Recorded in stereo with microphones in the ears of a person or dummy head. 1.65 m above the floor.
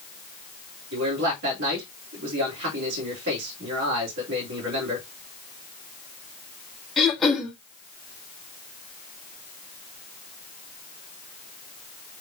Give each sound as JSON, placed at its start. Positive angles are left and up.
{"t": 0.9, "sound": "a man speaking", "side_deg": -55, "distance_m": 4.0}
{"t": 7.0, "sound": "throat clearing", "side_deg": 0, "distance_m": 1.8}